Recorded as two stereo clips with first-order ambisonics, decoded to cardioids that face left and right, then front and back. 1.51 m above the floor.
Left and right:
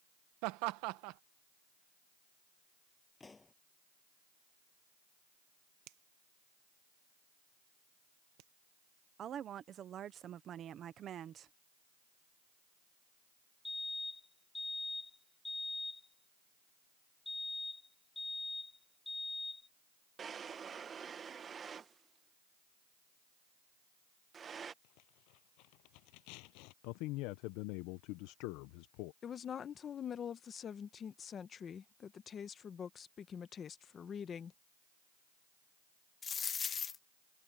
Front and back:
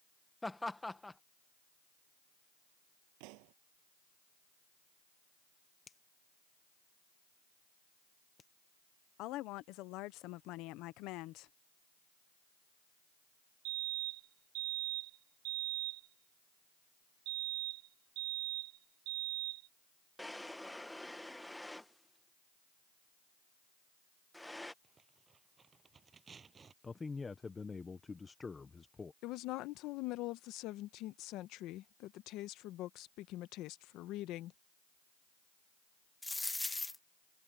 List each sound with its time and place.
0.4 s laughter: 85° right
3.2 s a pop: 170° left
5.9 s a finger snap: 65° right
9.2 s a woman speaking: 30° right
13.7 s a fire alarm: 170° left
20.2 s a drawer: 80° right
24.8 s tearing paper: 110° left
26.8 s a man speaking: 75° left
29.2 s a woman speaking: 30° left
36.2 s a dropped coin: 75° left